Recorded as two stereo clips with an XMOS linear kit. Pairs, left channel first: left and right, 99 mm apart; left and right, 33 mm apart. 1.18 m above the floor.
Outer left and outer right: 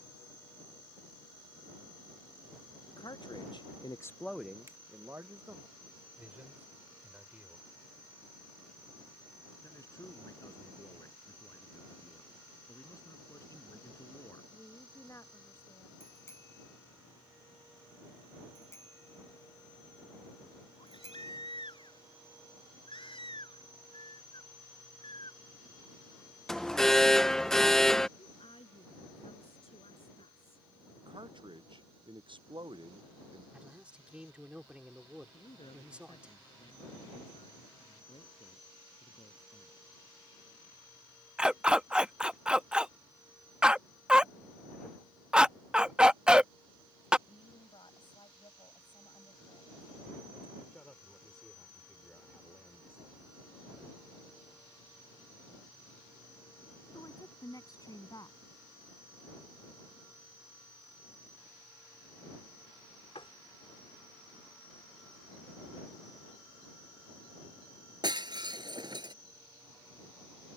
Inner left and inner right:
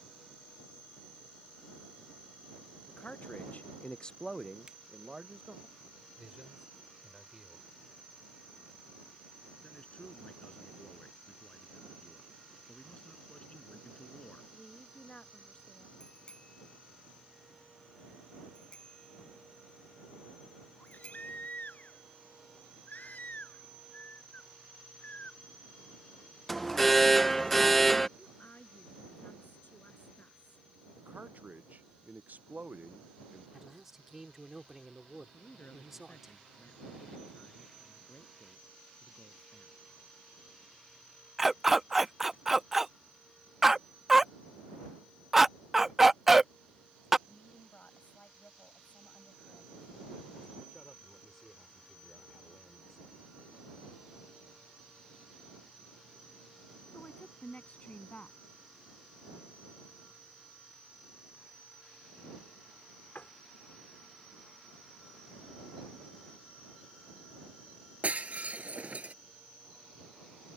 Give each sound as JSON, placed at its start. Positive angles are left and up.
{"t": 2.9, "sound": "a man speaking", "side_deg": 50}
{"t": 4.7, "sound": "a finger snap", "side_deg": -35}
{"t": 6.2, "sound": "a man speaking", "side_deg": -15}
{"t": 9.6, "sound": "a man speaking", "side_deg": 35}
{"t": 14.5, "sound": "a woman speaking", "side_deg": 35}
{"t": 16.0, "sound": "a bicycle bell", "side_deg": 30}
{"t": 20.7, "sound": "a baby crying", "side_deg": 65}
{"t": 26.5, "sound": "an alarm", "side_deg": 5}
{"t": 28.2, "sound": "a woman speaking", "side_deg": 85}
{"t": 31.0, "sound": "a man speaking", "side_deg": -60}
{"t": 33.5, "sound": "a man speaking", "side_deg": -10}
{"t": 35.3, "sound": "a man speaking", "side_deg": 70}
{"t": 41.4, "sound": "a dog barking", "side_deg": -10}
{"t": 47.3, "sound": "a woman speaking", "side_deg": 60}
{"t": 50.7, "sound": "a man speaking", "side_deg": 10}
{"t": 56.9, "sound": "a woman speaking", "side_deg": 45}
{"t": 63.1, "sound": "a door slam", "side_deg": 85}
{"t": 68.0, "sound": "breaking glass", "side_deg": -50}